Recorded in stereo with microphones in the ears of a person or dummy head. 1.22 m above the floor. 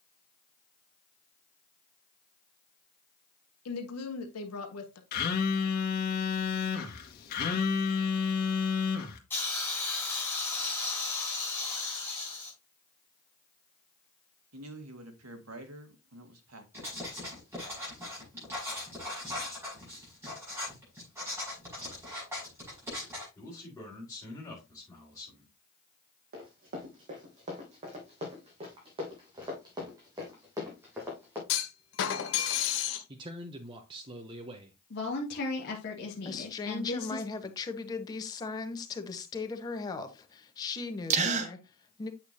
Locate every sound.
3.6 s a woman speaking: 85° left, 1.4 m
5.1 s a phone buzzing: 50° left (ahead or behind), 1.7 m
9.3 s a hiss: 10° left (ahead or behind), 4.5 m
14.5 s a man speaking: 85° right, 1.7 m
16.7 s writing: 15° right (ahead or behind), 6 m
23.4 s a man speaking: 15° left (ahead or behind), 4.5 m
26.3 s running footsteps: 45° right (ahead or behind), 3.5 m; by 31.4 s 10° right (ahead or behind), 5 m
31.5 s a clunk: 65° left (ahead or behind), 1.8 m
33.1 s a man speaking: 25° right (ahead or behind), 0.7 m
34.9 s a woman speaking: 55° left (ahead or behind), 1.6 m
36.2 s a woman speaking: 20° left (ahead or behind), 1.2 m
41.1 s a gasp: 40° right (ahead or behind), 1.3 m